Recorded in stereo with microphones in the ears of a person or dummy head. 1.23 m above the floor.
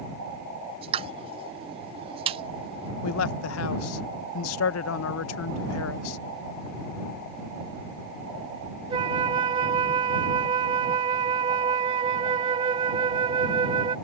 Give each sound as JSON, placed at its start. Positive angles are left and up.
{"t": 0.8, "sound": "a pop", "side_deg": -30}
{"t": 3.0, "sound": "a man speaking", "side_deg": 75}
{"t": 8.9, "sound": "a flute", "side_deg": -30}